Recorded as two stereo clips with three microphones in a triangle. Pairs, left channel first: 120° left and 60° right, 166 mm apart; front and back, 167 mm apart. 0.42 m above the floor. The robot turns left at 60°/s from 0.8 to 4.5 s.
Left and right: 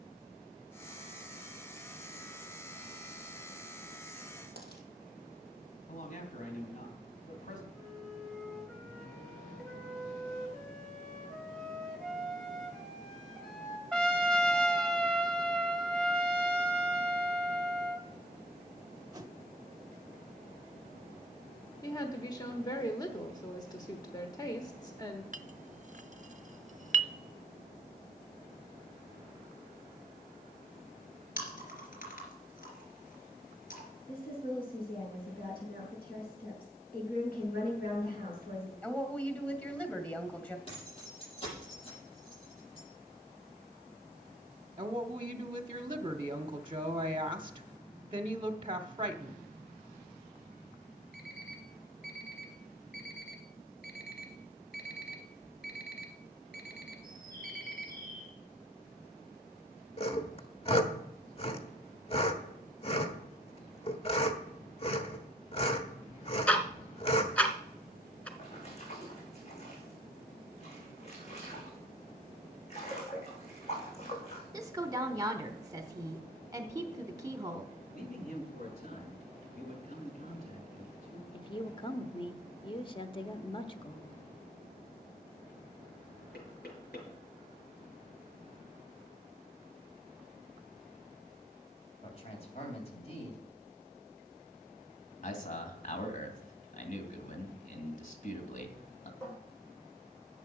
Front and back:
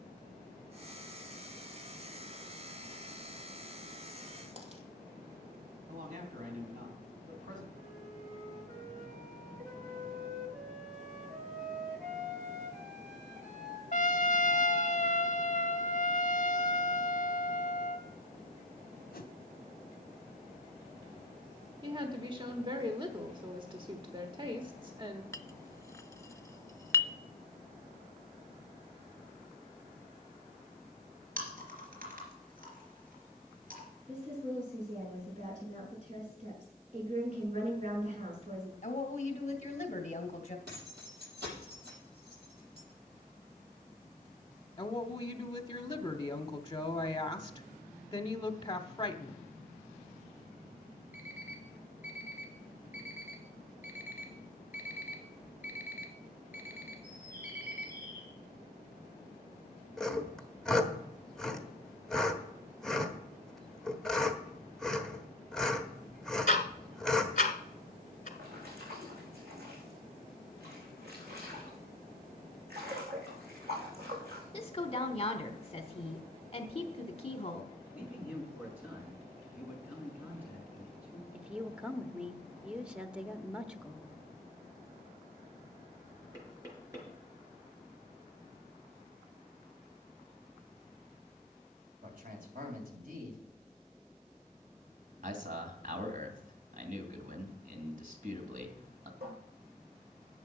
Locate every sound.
4.6 s a dropped coin: 130° left, 2.5 m
5.9 s a man speaking: 150° left, 3 m
7.7 s a flute: 150° right, 3 m
13.9 s a trumpet: 35° left, 1.4 m
19.1 s a whoosh: 5° left, 0.8 m
21.8 s a woman speaking: 160° left, 1.1 m
25.3 s a clink: 70° right, 0.5 m
31.4 s chewing: 150° left, 3 m
34.1 s a woman speaking: 145° left, 6 m
38.8 s a woman speaking: 40° left, 1.9 m
40.7 s keys jangling: 175° left, 8 m
44.8 s a woman speaking: 40° right, 0.8 m
51.1 s an alarm clock: 105° left, 2 m
57.0 s a bird: 160° right, 3.5 m
60.0 s sawing: 85° left, 1.2 m
66.5 s ticking: 40° left, 1.3 m
68.4 s a splash: 165° left, 5 m
74.5 s a woman speaking: 5° right, 1.0 m
77.9 s a man speaking: 100° left, 5.5 m
81.3 s a woman speaking: 100° left, 0.9 m
86.3 s knocking: 110° left, 6 m
92.0 s a man speaking: 165° left, 3 m
95.2 s a man speaking: 150° left, 2.5 m
99.2 s a cupboard door: 160° right, 7 m